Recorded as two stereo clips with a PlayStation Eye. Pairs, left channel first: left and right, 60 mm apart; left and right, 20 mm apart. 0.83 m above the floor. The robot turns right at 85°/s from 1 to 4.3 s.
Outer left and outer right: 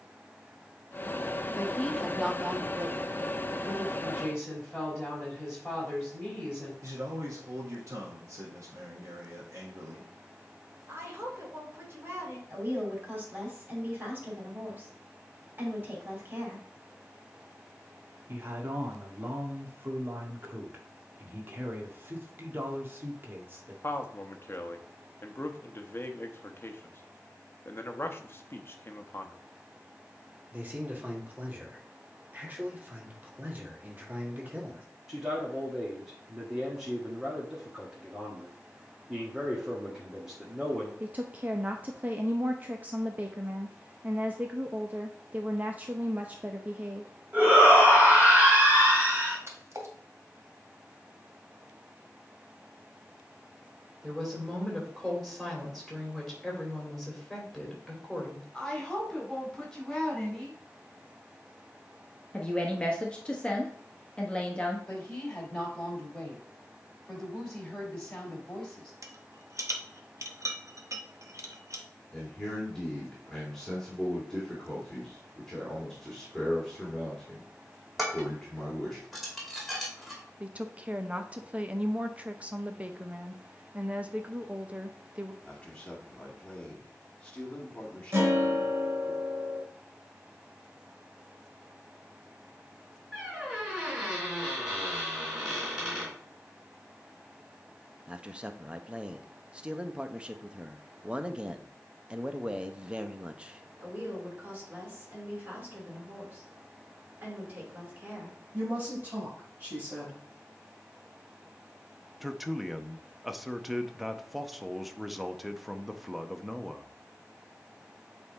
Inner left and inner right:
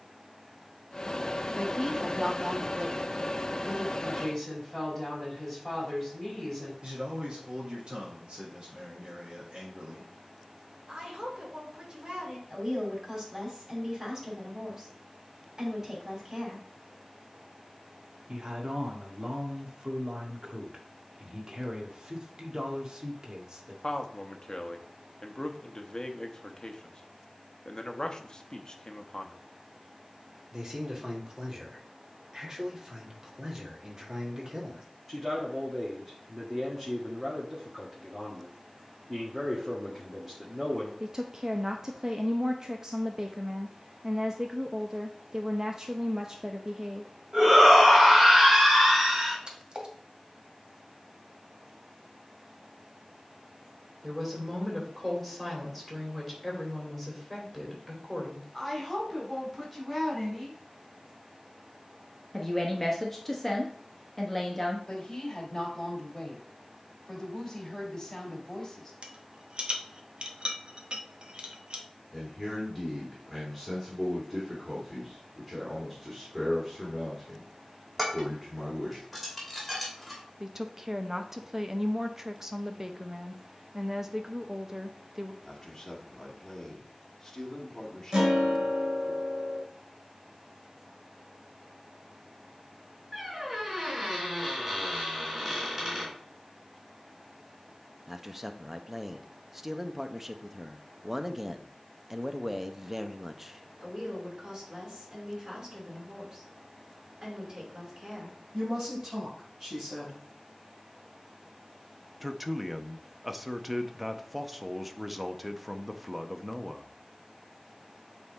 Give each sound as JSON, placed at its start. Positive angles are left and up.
{"t": 1.6, "sound": "a woman speaking", "azimuth_deg": 130, "distance_m": 0.8}
{"t": 4.0, "sound": "a woman speaking", "side_deg": -30, "distance_m": 3.0}
{"t": 6.8, "sound": "a man speaking", "side_deg": -50, "distance_m": 1.5}
{"t": 10.9, "sound": "a woman speaking", "side_deg": -45, "distance_m": 3.0}
{"t": 12.5, "sound": "a woman speaking", "side_deg": -30, "distance_m": 3.0}
{"t": 18.3, "sound": "a man speaking", "side_deg": -35, "distance_m": 1.4}
{"t": 23.8, "sound": "a man speaking", "side_deg": 40, "distance_m": 0.9}
{"t": 30.5, "sound": "a man speaking", "side_deg": -30, "distance_m": 2.0}
{"t": 35.1, "sound": "a man speaking", "side_deg": -10, "distance_m": 1.5}
{"t": 41.0, "sound": "a woman speaking", "side_deg": -30, "distance_m": 0.6}
{"t": 47.3, "sound": "a shout", "side_deg": -25, "distance_m": 4.5}
{"t": 49.5, "sound": "a splash", "side_deg": -45, "distance_m": 1.9}
{"t": 54.0, "sound": "a woman speaking", "side_deg": 0, "distance_m": 3.0}
{"t": 58.5, "sound": "a woman speaking", "side_deg": 5, "distance_m": 4.0}
{"t": 62.3, "sound": "a woman speaking", "side_deg": 15, "distance_m": 1.1}
{"t": 64.9, "sound": "a woman speaking", "side_deg": 15, "distance_m": 2.5}
{"t": 69.0, "sound": "a rattle", "side_deg": -60, "distance_m": 1.0}
{"t": 72.1, "sound": "a man speaking", "side_deg": 5, "distance_m": 2.5}
{"t": 78.0, "sound": "dishes clattering", "side_deg": 0, "distance_m": 2.5}
{"t": 80.4, "sound": "a woman speaking", "side_deg": -20, "distance_m": 0.6}
{"t": 85.4, "sound": "a man speaking", "side_deg": 20, "distance_m": 2.0}
{"t": 88.1, "sound": "a guitar", "side_deg": -40, "distance_m": 2.5}
{"t": 93.1, "sound": "a squeak", "side_deg": -10, "distance_m": 4.0}
{"t": 98.1, "sound": "a man speaking", "side_deg": -15, "distance_m": 0.7}
{"t": 103.8, "sound": "a woman speaking", "side_deg": -25, "distance_m": 4.0}
{"t": 108.5, "sound": "a woman speaking", "side_deg": -30, "distance_m": 4.5}
{"t": 112.2, "sound": "a man speaking", "side_deg": -5, "distance_m": 0.6}